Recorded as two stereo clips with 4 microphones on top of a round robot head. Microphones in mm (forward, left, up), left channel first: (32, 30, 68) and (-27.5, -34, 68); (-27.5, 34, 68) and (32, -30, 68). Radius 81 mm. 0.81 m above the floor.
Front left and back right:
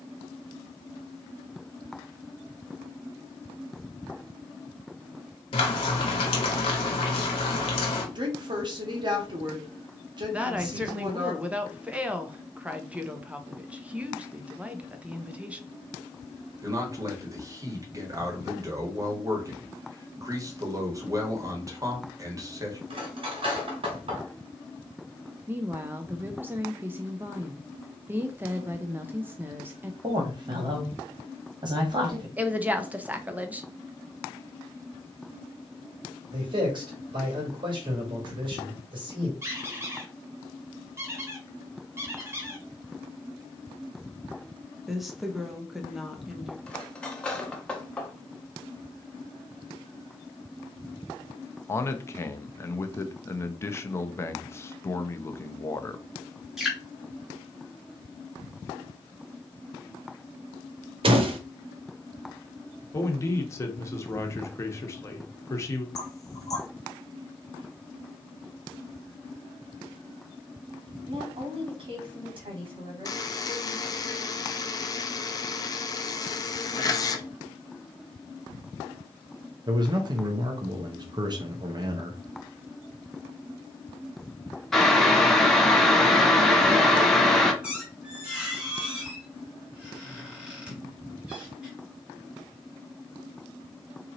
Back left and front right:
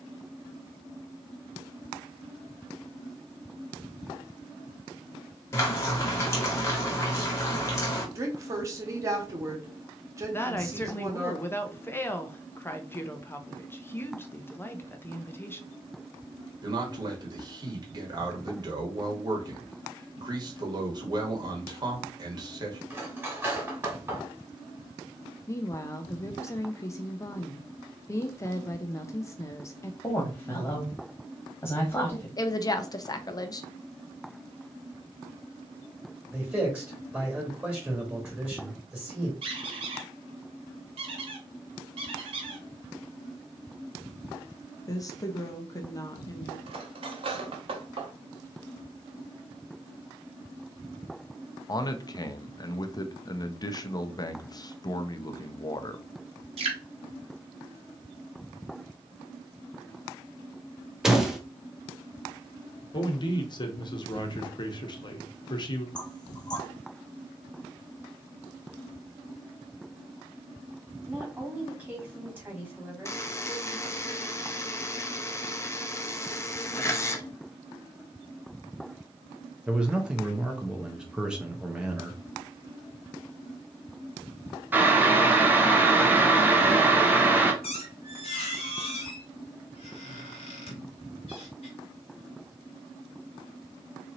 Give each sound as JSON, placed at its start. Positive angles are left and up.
{"t": 5.5, "sound": "frying", "azimuth_deg": 75, "distance_m": 0.7}
{"t": 8.2, "sound": "a woman speaking", "azimuth_deg": -100, "distance_m": 1.4}
{"t": 10.3, "sound": "a woman speaking", "azimuth_deg": 165, "distance_m": 0.7}
{"t": 16.6, "sound": "a man speaking", "azimuth_deg": -85, "distance_m": 1.4}
{"t": 22.9, "sound": "cutlery clinking", "azimuth_deg": -115, "distance_m": 1.8}
{"t": 25.5, "sound": "a woman speaking", "azimuth_deg": 170, "distance_m": 0.5}
{"t": 30.0, "sound": "a woman speaking", "azimuth_deg": -165, "distance_m": 1.3}
{"t": 32.4, "sound": "a woman speaking", "azimuth_deg": 160, "distance_m": 0.7}
{"t": 36.3, "sound": "a man speaking", "azimuth_deg": -115, "distance_m": 1.8}
{"t": 39.4, "sound": "a squeak", "azimuth_deg": -70, "distance_m": 0.9}
{"t": 44.9, "sound": "a woman speaking", "azimuth_deg": 140, "distance_m": 0.9}
{"t": 46.7, "sound": "cutlery clinking", "azimuth_deg": -30, "distance_m": 0.8}
{"t": 51.7, "sound": "a man speaking", "azimuth_deg": 100, "distance_m": 0.6}
{"t": 56.6, "sound": "dripping", "azimuth_deg": -45, "distance_m": 1.3}
{"t": 61.0, "sound": "a door slam", "azimuth_deg": -130, "distance_m": 0.7}
{"t": 62.9, "sound": "a man speaking", "azimuth_deg": 105, "distance_m": 0.9}
{"t": 66.0, "sound": "knocking", "azimuth_deg": 95, "distance_m": 1.1}
{"t": 71.1, "sound": "a woman speaking", "azimuth_deg": -115, "distance_m": 1.9}
{"t": 73.0, "sound": "a buzzer", "azimuth_deg": 80, "distance_m": 0.7}
{"t": 79.7, "sound": "a man speaking", "azimuth_deg": -125, "distance_m": 0.8}
{"t": 84.7, "sound": "boiling", "azimuth_deg": -30, "distance_m": 1.0}
{"t": 87.6, "sound": "a squeak", "azimuth_deg": 150, "distance_m": 0.9}